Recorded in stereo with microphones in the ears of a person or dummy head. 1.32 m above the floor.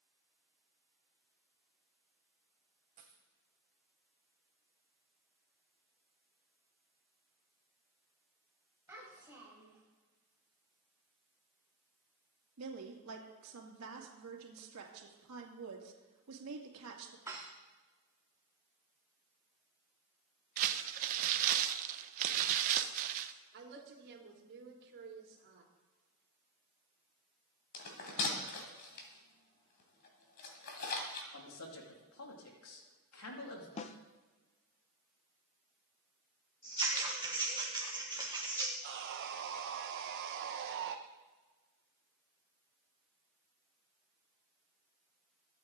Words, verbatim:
Millie, like some vast virgin stretch of pine woods, was made to catch the... I looked at him with new and curious eye. On the subject of politics, Campbell and...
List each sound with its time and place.
3.0 s a dropped coin: 40° right (ahead or behind), 3 m
8.9 s a child speaking: 15° right (ahead or behind), 4.5 m
12.6 s a woman speaking: 85° right, 2.5 m
17.3 s dishes clattering: 15° right (ahead or behind), 1.8 m
20.6 s crumpling: 40° right (ahead or behind), 1.0 m
23.5 s a woman speaking: 55° right (ahead or behind), 3 m
27.7 s a bell: 55° left (ahead or behind), 2.5 m
31.3 s a man speaking: 85° left, 2.5 m
33.8 s a snare drum: 30° left (ahead or behind), 0.6 m
36.6 s scissors: 20° right (ahead or behind), 1.8 m
38.8 s sawing: 60° right (ahead or behind), 0.9 m